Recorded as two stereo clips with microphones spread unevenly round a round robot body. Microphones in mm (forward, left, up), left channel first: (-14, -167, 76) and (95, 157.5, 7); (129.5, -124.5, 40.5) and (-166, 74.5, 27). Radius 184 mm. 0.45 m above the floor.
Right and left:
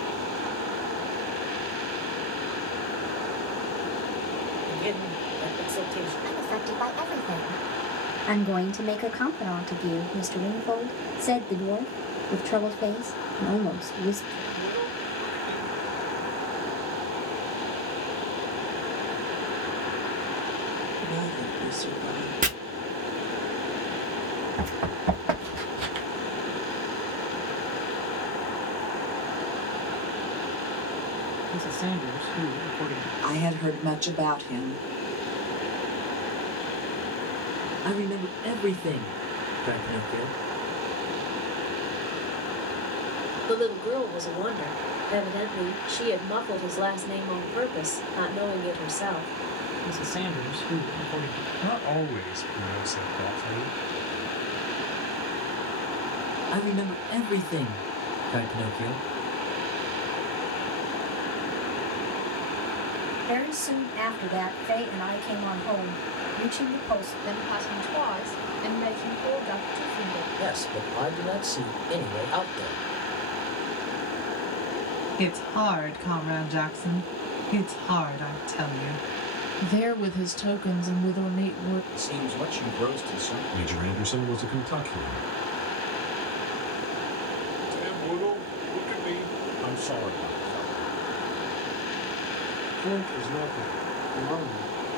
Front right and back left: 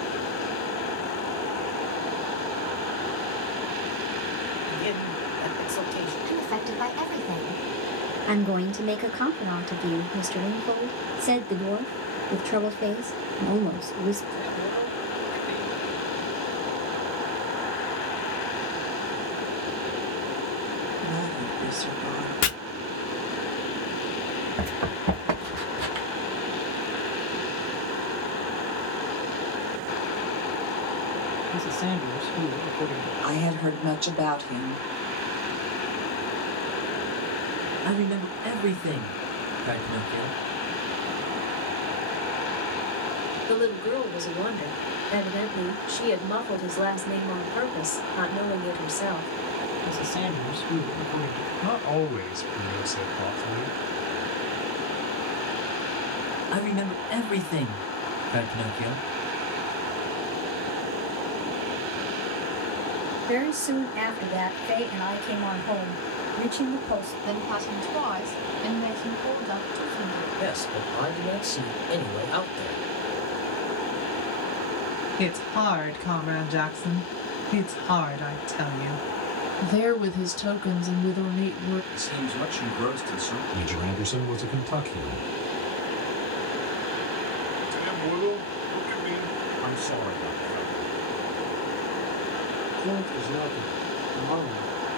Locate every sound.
4.7 s a man speaking: 10° left, 1.1 m
6.2 s a woman speaking: 110° left, 1.5 m
8.3 s a woman speaking: 155° left, 0.8 m
14.3 s a man speaking: 100° left, 1.9 m
21.0 s a woman speaking: 125° left, 1.8 m
22.4 s chopping: 10° left, 0.7 m
24.6 s running footsteps: 110° left, 1.8 m; by 26.1 s 100° left, 0.5 m
31.5 s a man speaking: 35° left, 0.9 m
33.2 s a woman speaking: 90° left, 1.4 m
37.8 s a man speaking: 140° left, 1.7 m
43.5 s a woman speaking: 20° left, 1.4 m
49.9 s a man speaking: 5° right, 1.5 m
51.6 s a man speaking: 50° right, 0.9 m
56.5 s a man speaking: 20° right, 1.0 m
63.3 s a woman speaking: 85° left, 2 m
67.2 s a woman speaking: 120° left, 1.5 m
70.4 s a man speaking: 15° left, 1.3 m
75.2 s a woman speaking: 45° right, 1.1 m
79.6 s a woman speaking: 40° right, 0.9 m
81.9 s a man speaking: 115° left, 1.7 m
83.5 s a man speaking: 75° left, 2.5 m
87.7 s a man speaking: 120° left, 1.2 m
89.6 s a man speaking: 135° left, 1.2 m
92.8 s a man speaking: 135° left, 0.9 m